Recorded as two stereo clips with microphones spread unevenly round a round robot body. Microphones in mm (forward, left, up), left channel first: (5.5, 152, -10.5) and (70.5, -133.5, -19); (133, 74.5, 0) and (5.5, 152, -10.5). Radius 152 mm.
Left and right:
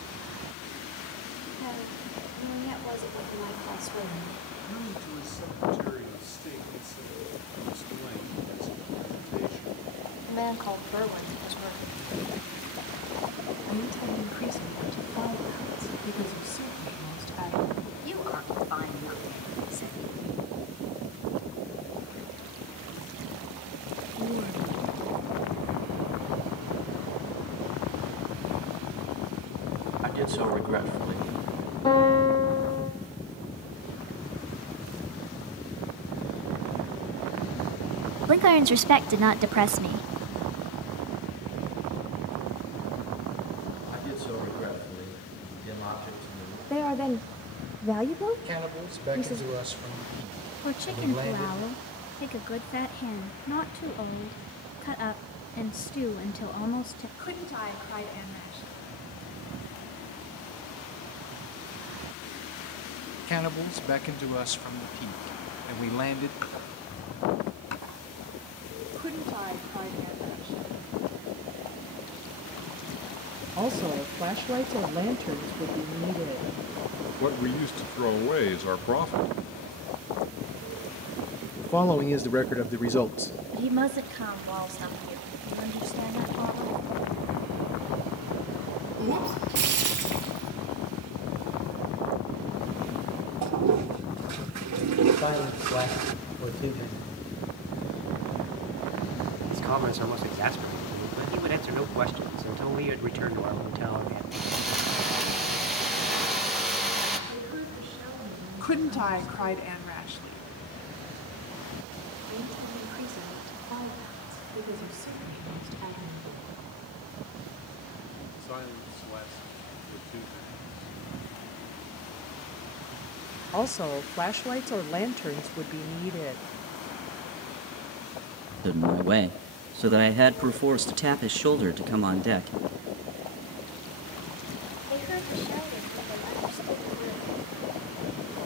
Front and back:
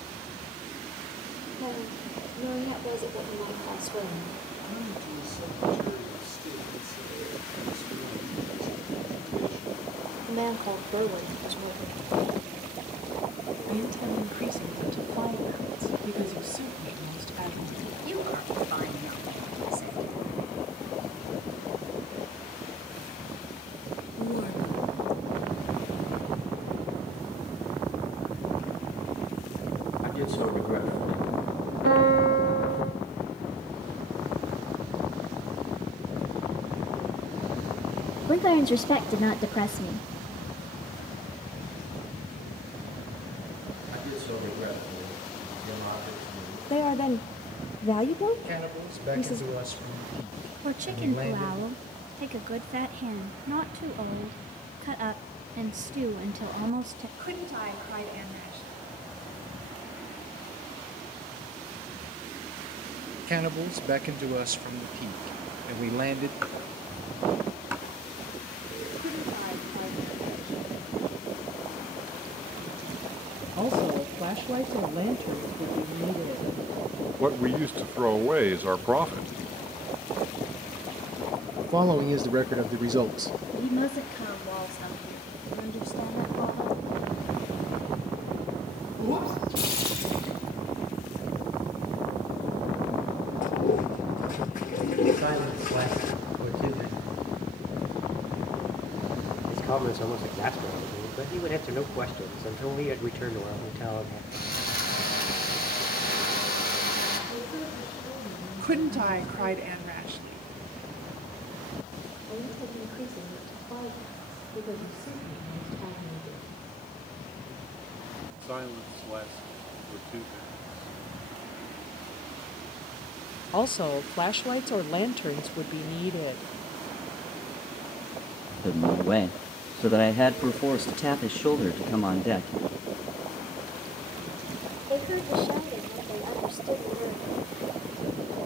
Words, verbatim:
Well, knowing that was it what the life class was. I'm to the Secretary of State this morning for some presentation. A man called Berwin was working. I intend increasing them to five pounds because you suit me most admirably. You are a fine young man, say. Lord. I did so regretfully. Blinkiron's respect did not depress me. I did so regretfully. Dim objects moved. They are then valuable? Cannibals beckon to us from heat. Or chicken pulau. Take a good fat hen, not too old, cut up, and stew until almost t- Couldn't I? Cried Amrash. Cannibals beckoned to us from the peak, and we landed. Couldn't I? Cried Amrash. Also, flashlights or lanterns would be needed. What we used to throw away is our profit. The following is the record of the results. You mustn't count walls down here. You understand that, Papa? Silence left or Tinder. His comments almost exasperated me, but he would answer no questions until we had returned to our hotel again. Couldn't I? Cried Anne rashly. I need to increase it to five pounds because you certainly most admirably. Silence less for two things. Also, flashlights or lanterns would be needed. Put him away, so that I had perforce to tap his shoulder to come on deck. They heard the shouting, but they understood the word.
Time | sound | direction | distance
1.6 | a woman speaking | 95° left | 3 m
4.6 | a man speaking | 145° left | 9.5 m
10.3 | a woman speaking | 110° left | 2.5 m
13.7 | a woman speaking | 125° left | 6 m
18.0 | a woman speaking | 140° left | 4 m
24.2 | a woman speaking | 20° right | 1.3 m
30.0 | a man speaking | 105° right | 6 m
31.8 | a piano | straight behind | 6.5 m
38.3 | a woman speaking | 105° right | 0.7 m
43.9 | a man speaking | 165° left | 5 m
46.7 | a woman speaking | 15° left | 1.1 m
48.5 | a man speaking | 150° right | 3 m
50.6 | a woman speaking | 165° left | 0.9 m
57.2 | a woman speaking | 160° left | 4.5 m
63.3 | a man speaking | 140° left | 0.8 m
66.4 | chopping | 75° left | 7.5 m
69.0 | a woman speaking | 155° right | 2.5 m
73.6 | a woman speaking | 150° right | 1.2 m
77.2 | a man speaking | 80° left | 0.9 m
81.6 | a man speaking | straight behind | 0.8 m
83.5 | a woman speaking | 95° right | 1.6 m
89.0 | breaking glass | 135° right | 6 m
93.4 | a toilet flushing | 50° right | 0.8 m
95.1 | a man speaking | straight behind | 3 m
99.5 | a man speaking | 115° right | 1.9 m
104.3 | sawing | 165° right | 4.5 m
107.3 | a woman speaking | 120° right | 10 m
108.6 | a woman speaking | 145° left | 1.6 m
112.3 | a woman speaking | 120° right | 4 m
118.4 | a man speaking | 70° left | 1.9 m
123.5 | a woman speaking | 25° left | 0.8 m
128.6 | a man speaking | 115° right | 0.8 m
134.9 | a woman speaking | 90° left | 3.5 m